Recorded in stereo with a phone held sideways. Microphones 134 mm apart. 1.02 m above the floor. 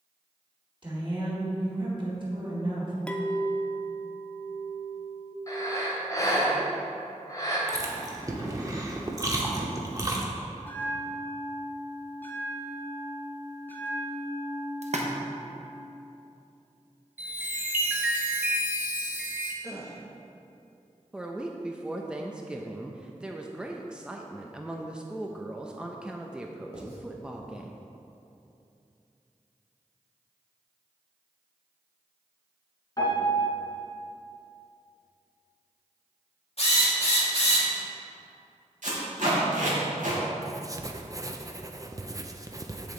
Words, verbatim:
Diane, you have been through enough. For a week before Thanksgiving, there was great excitement among the schoolgirls on account of the approaching football game.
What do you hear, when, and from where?
0.8 s a woman speaking: 40° right (ahead or behind), 2 m
3.1 s a clink: 10° left (ahead or behind), 0.6 m
5.5 s breathing: 30° left (ahead or behind), 1.7 m
7.7 s chewing: 25° right (ahead or behind), 1.0 m
10.6 s a bell: 15° left (ahead or behind), 1.2 m
14.8 s a splash: 60° right (ahead or behind), 0.9 m
17.2 s a chime: 15° right (ahead or behind), 1.7 m
19.6 s a gasp: 25° right (ahead or behind), 0.9 m
21.1 s a woman speaking: 5° right (ahead or behind), 0.5 m
26.7 s writing: 55° right (ahead or behind), 2 m
33.0 s a piano: 30° left (ahead or behind), 2.5 m
36.6 s a drill: 50° left (ahead or behind), 2.0 m
38.8 s tape being pulled: 75° right (ahead or behind), 2.5 m
40.4 s writing: 25° right (ahead or behind), 0.5 m